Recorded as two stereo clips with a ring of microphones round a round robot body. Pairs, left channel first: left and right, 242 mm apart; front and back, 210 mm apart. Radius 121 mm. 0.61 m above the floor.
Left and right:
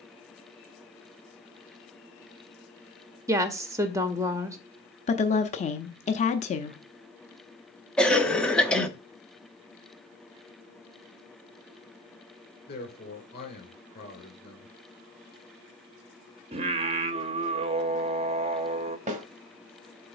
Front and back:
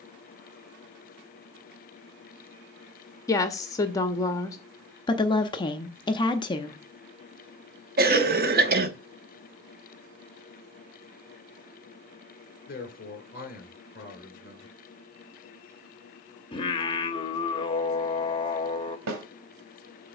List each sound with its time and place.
3.3 s a woman speaking: 40° right, 0.7 m
5.1 s a woman speaking: 50° left, 0.6 m
8.0 s a cough: 175° left, 0.9 m
12.7 s a man speaking: 40° left, 2.5 m
16.5 s singing: 45° right, 0.6 m
19.1 s a snare drum: 150° right, 1.4 m